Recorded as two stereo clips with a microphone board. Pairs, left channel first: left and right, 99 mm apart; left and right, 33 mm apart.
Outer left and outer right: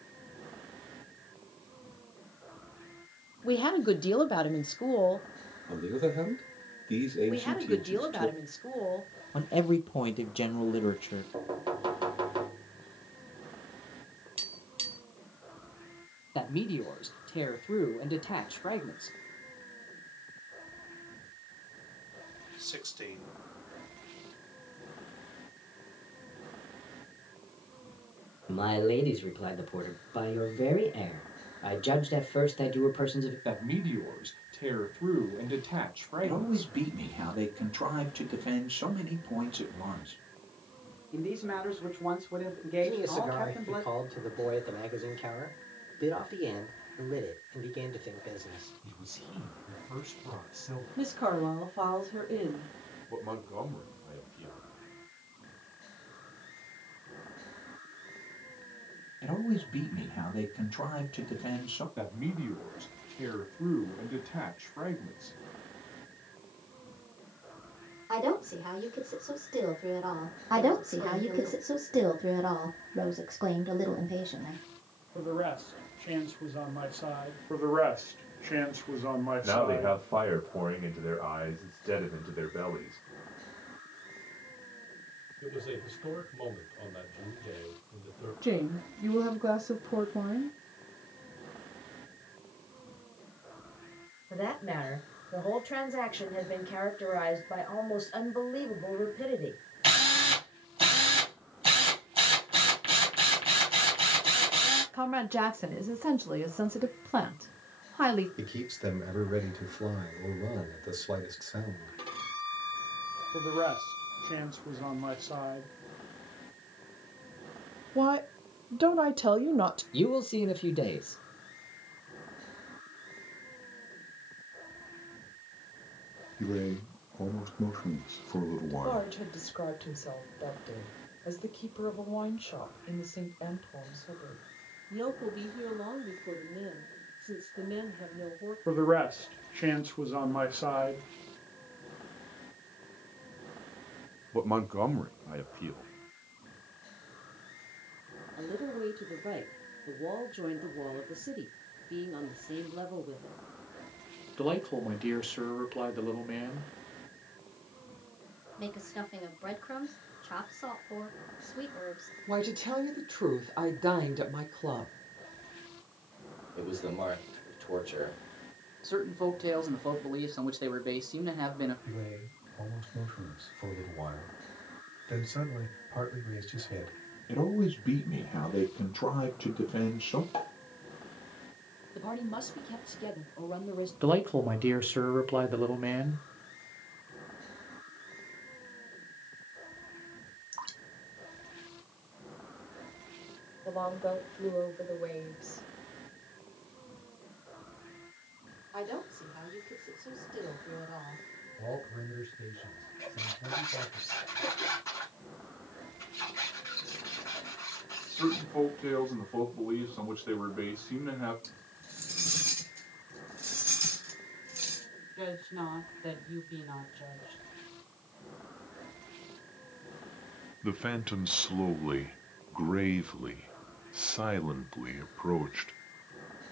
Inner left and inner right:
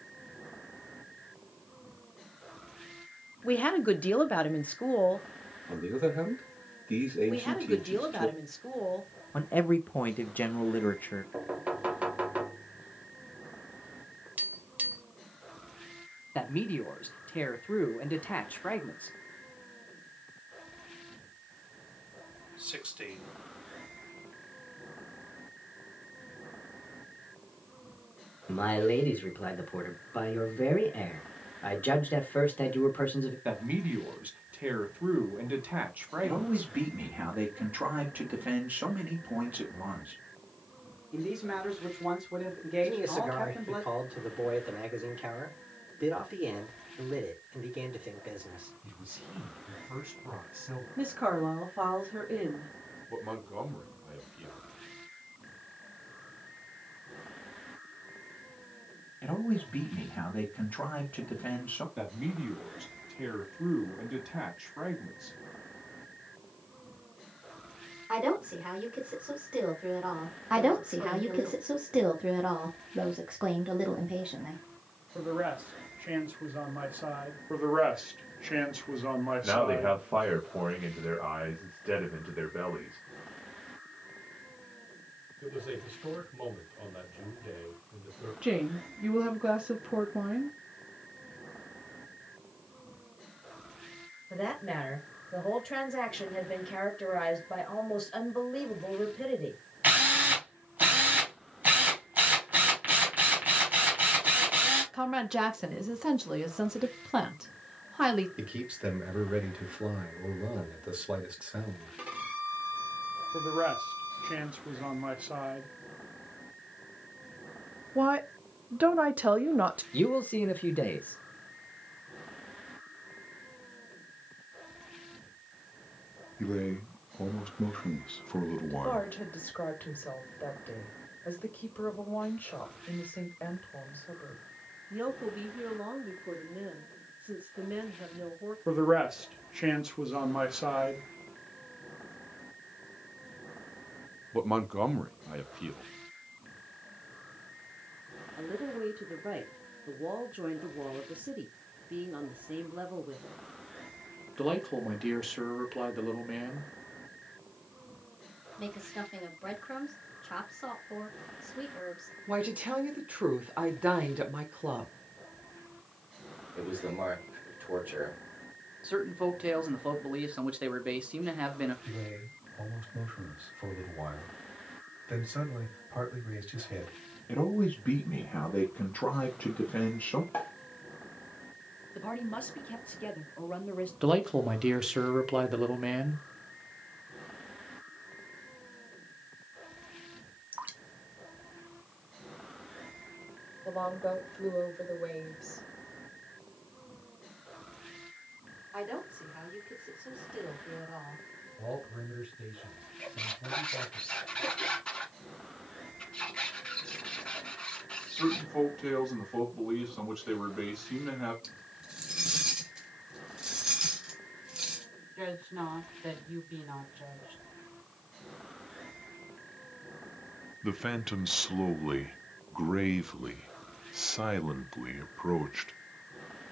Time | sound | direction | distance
3.4 | a woman speaking | 50° left (ahead or behind) | 0.6 m
5.7 | a man speaking | 70° right (ahead or behind) | 2.5 m
7.3 | a woman speaking | 5° left (ahead or behind) | 1.2 m
9.3 | a man speaking | 75° left (ahead or behind) | 0.5 m
11.3 | knocking | 55° right (ahead or behind) | 1.0 m
14.4 | tapping | 70° right (ahead or behind) | 1.0 m
16.4 | a man speaking | 60° left (ahead or behind) | 0.8 m
22.6 | a man speaking | 40° right (ahead or behind) | 1.4 m
28.5 | a man speaking | 70° left (ahead or behind) | 1.4 m
33.5 | a man speaking | 60° right (ahead or behind) | 1.2 m
36.2 | a man speaking | 70° right (ahead or behind) | 1.7 m
41.1 | a man speaking | 15° right (ahead or behind) | 1.3 m
42.8 | a man speaking | 60° right (ahead or behind) | 2.5 m
48.8 | a man speaking | 85° right | 3.5 m
51.0 | a woman speaking | 75° right (ahead or behind) | 3 m
53.1 | a man speaking | 40° right (ahead or behind) | 2 m
59.2 | a man speaking | 70° left (ahead or behind) | 1.4 m
62.0 | a man speaking | 30° right (ahead or behind) | 1.4 m
68.1 | a woman speaking | 40° right (ahead or behind) | 2.5 m
70.5 | a woman speaking | 40° right (ahead or behind) | 0.9 m
75.2 | a man speaking | 70° right (ahead or behind) | 1.6 m
77.5 | a man speaking | 25° right (ahead or behind) | 1.6 m
79.4 | a man speaking | 45° right (ahead or behind) | 1.1 m
85.4 | a man speaking | 90° right | 3.5 m
88.4 | a woman speaking | 35° right (ahead or behind) | 0.8 m
94.3 | a woman speaking | 25° left (ahead or behind) | 1.7 m
99.8 | a drill | 70° right (ahead or behind) | 3 m
104.9 | a woman speaking | 20° right (ahead or behind) | 0.8 m
108.4 | a man speaking | 40° right (ahead or behind) | 1.6 m
112.0 | a violin | 60° right (ahead or behind) | 1.7 m
113.3 | a man speaking | 45° right (ahead or behind) | 0.9 m
118.0 | a woman speaking | 60° right (ahead or behind) | 0.5 m
119.9 | a man speaking | 65° left (ahead or behind) | 0.7 m
126.4 | a man speaking | 35° left (ahead or behind) | 0.7 m
128.7 | a woman speaking | 80° left | 1.7 m
134.9 | a woman speaking | 60° right (ahead or behind) | 1.0 m
138.7 | a man speaking | 15° right (ahead or behind) | 1.0 m
144.3 | a man speaking | 25° right (ahead or behind) | 0.6 m
148.4 | a woman speaking | 65° right (ahead or behind) | 0.9 m
154.4 | a man speaking | centre (ahead or behind) | 1.7 m
158.6 | a woman speaking | 5° left (ahead or behind) | 1.5 m
162.3 | a woman speaking | 55° right (ahead or behind) | 1.2 m
166.6 | a man speaking | 85° right | 3 m
168.8 | a man speaking | 45° right (ahead or behind) | 0.9 m
171.8 | a man speaking | 65° right (ahead or behind) | 3 m
177.3 | a man speaking | 70° left (ahead or behind) | 0.8 m
180.3 | a pop | 80° left | 1.2 m
181.9 | a woman speaking | 50° left (ahead or behind) | 1.1 m
184.0 | a man speaking | 20° right (ahead or behind) | 0.9 m
190.5 | dripping | 65° right (ahead or behind) | 0.6 m
193.7 | a woman speaking | 5° left (ahead or behind) | 2 m
198.7 | a woman speaking | 55° right (ahead or behind) | 3 m
201.6 | a man speaking | 35° right (ahead or behind) | 3 m
203.0 | a squeak | 30° left (ahead or behind) | 1.4 m
208.1 | a man speaking | 15° right (ahead or behind) | 2.0 m
211.4 | cutlery clinking | 25° right (ahead or behind) | 1.2 m
215.2 | a woman speaking | 85° right | 3.5 m
220.6 | a man speaking | 10° right (ahead or behind) | 0.5 m